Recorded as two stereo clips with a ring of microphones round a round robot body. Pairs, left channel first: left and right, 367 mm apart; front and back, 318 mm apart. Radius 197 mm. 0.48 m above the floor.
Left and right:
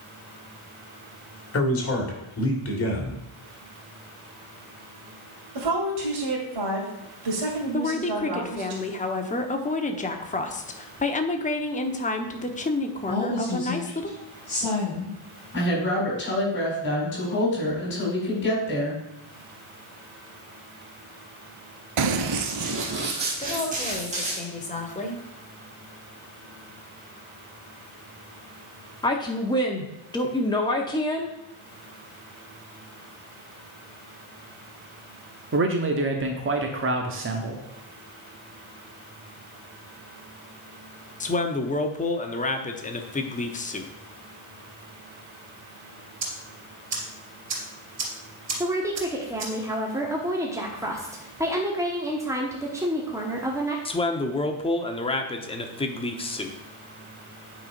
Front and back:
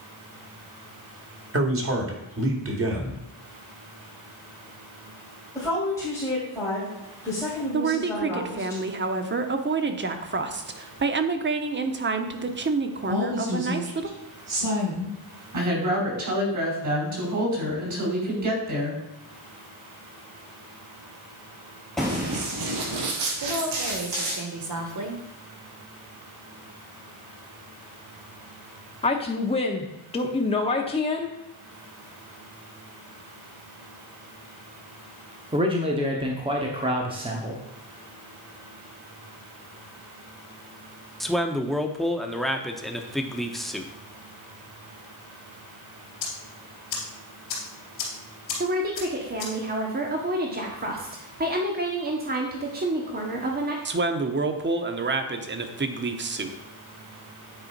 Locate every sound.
1.5 s a man speaking: 140° left, 2.5 m
5.5 s a woman speaking: 80° right, 2.5 m
7.7 s a woman speaking: 150° left, 1.0 m
13.1 s a woman speaking: 175° left, 4 m
15.5 s a woman speaking: 150° left, 4.5 m
22.0 s running footsteps: 90° right, 0.6 m; by 24.4 s 165° right, 3 m
23.4 s a woman speaking: 160° left, 1.6 m
29.0 s a woman speaking: 35° left, 1.0 m
35.5 s a man speaking: 120° right, 1.0 m
41.2 s a man speaking: 90° left, 0.9 m
46.2 s ticking: 40° right, 2.5 m
48.6 s a woman speaking: 165° right, 1.2 m
53.9 s a man speaking: 155° left, 0.9 m